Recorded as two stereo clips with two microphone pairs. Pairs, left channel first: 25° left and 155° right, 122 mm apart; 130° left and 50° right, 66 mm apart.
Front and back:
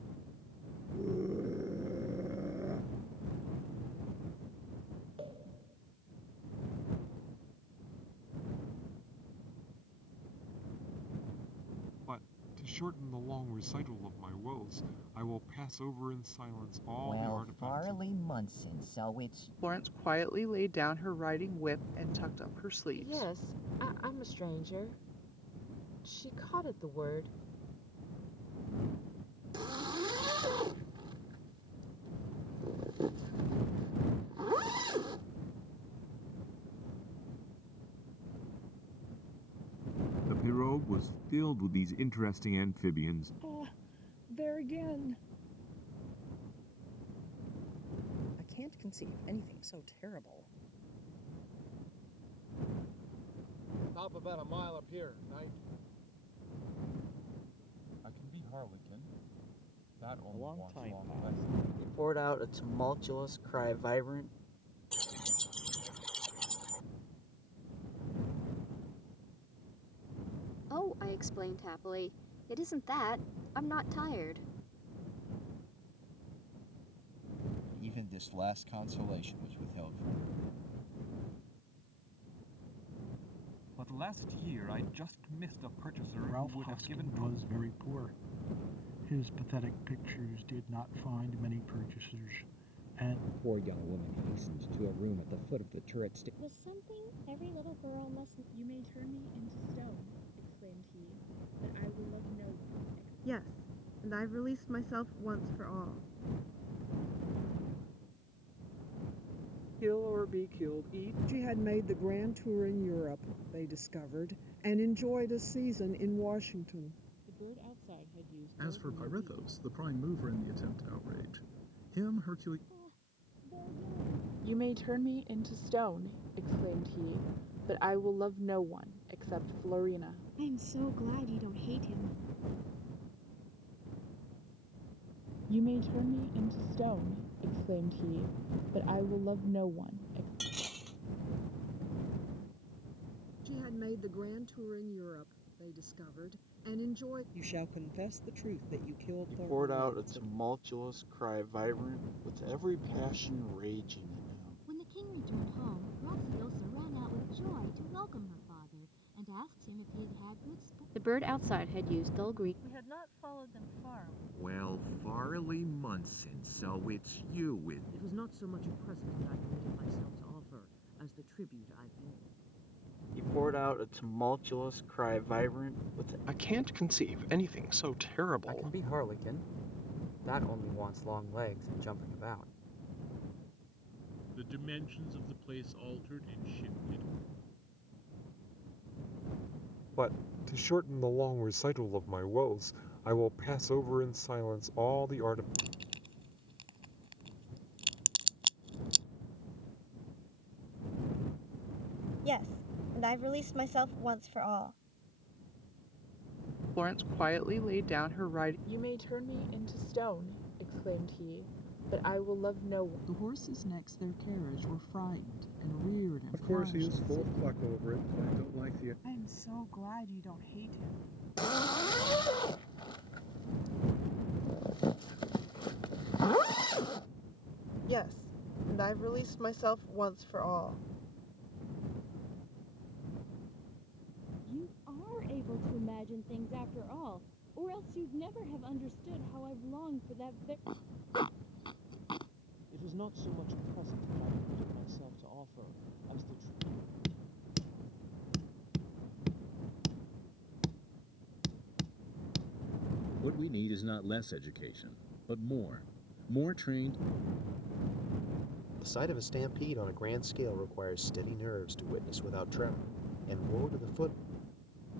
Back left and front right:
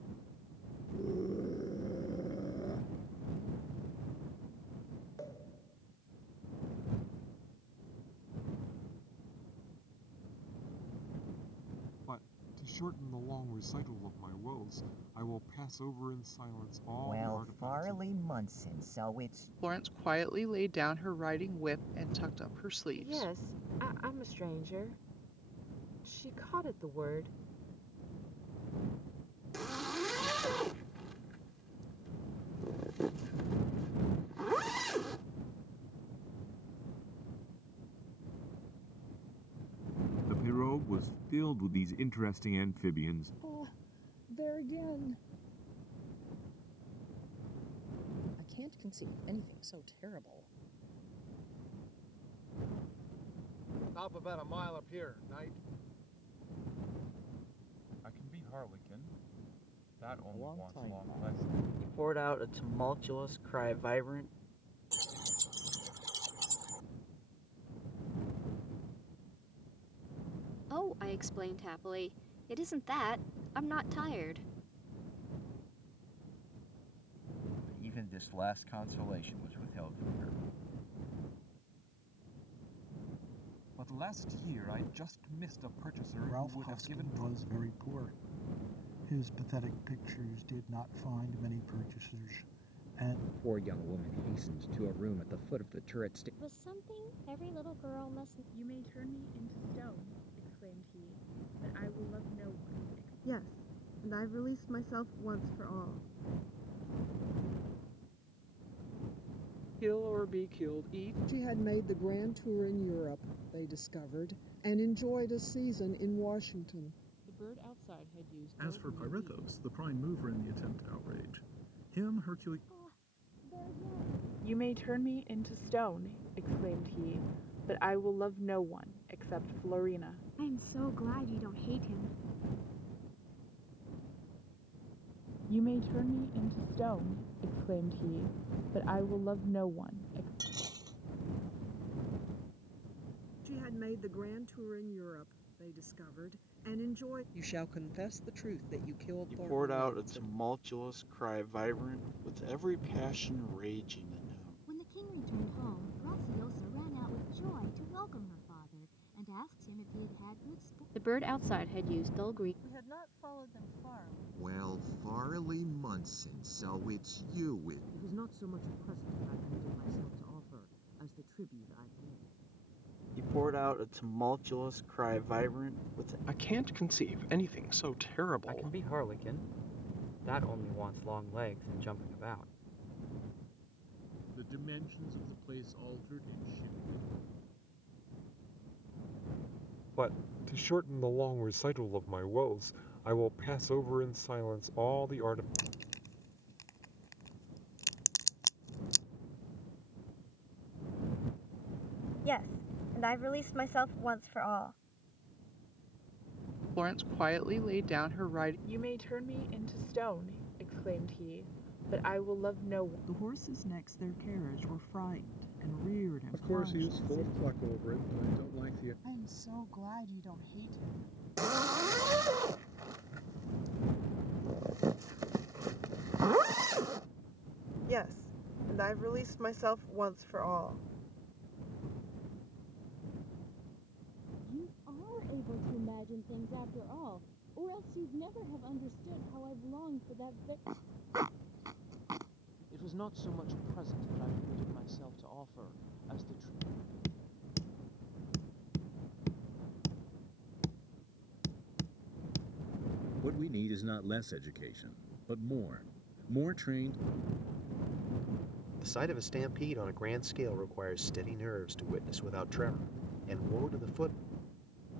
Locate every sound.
0.9 s a scream: 140° left
5.2 s a pop: 160° left
12.1 s a man speaking: 125° left
17.0 s a man speaking: 15° right
19.6 s a woman speaking: 20° left
23.0 s a woman speaking: 20° right
29.5 s a zipper: 140° right
40.3 s a man speaking: 90° left
43.4 s a woman speaking: 110° left
48.4 s a woman speaking: 40° right
54.0 s a man speaking: 155° right
58.0 s a man speaking: 120° right
60.3 s a man speaking: 125° left
61.8 s a man speaking: 70° left
64.9 s keys jangling: 60° right
70.7 s a woman speaking: 35° left
77.7 s a man speaking: 170° right
83.8 s a man speaking: 85° right
86.3 s a man speaking: 80° right
93.3 s a man speaking: 130° right
96.4 s a woman speaking: 150° right
98.5 s a woman speaking: 160° right
103.2 s a woman speaking: 115° left
109.8 s a woman speaking: 125° right
111.3 s a woman speaking: 140° left
117.3 s a woman speaking: 145° right
118.6 s a man speaking: 95° right
122.7 s a woman speaking: 165° right
124.4 s a woman speaking: straight behind
130.4 s a woman speaking: 165° right
135.5 s a woman speaking: 165° right
140.4 s dishes clattering: 65° right
143.4 s a woman speaking: 100° right
147.3 s a woman speaking: 140° right
149.3 s a man speaking: 145° right
154.7 s a woman speaking: 155° left
160.9 s a woman speaking: 155° left
162.6 s a woman speaking: 100° left
164.3 s a man speaking: 50° right
167.9 s a woman speaking: 65° right
173.2 s a man speaking: 40° right
176.3 s a woman speaking: 150° left
178.5 s a man speaking: 80° left
184.3 s a man speaking: 70° right
190.0 s a man speaking: 85° left
195.6 s a crack: 165° left
202.2 s a woman speaking: 170° right
206.8 s a woman speaking: 25° right
208.7 s a woman speaking: 60° left
213.1 s a woman speaking: 80° left
216.3 s a man speaking: 145° left
219.0 s a woman speaking: 45° right
221.4 s a zipper: 25° right
227.9 s a woman speaking: 15° right
234.5 s a woman speaking: 65° right
240.7 s a zipper: 20° right
242.7 s a woman speaking: 145° right
246.6 s tapping: 125° left
253.2 s a man speaking: 25° right
258.8 s a man speaking: 25° left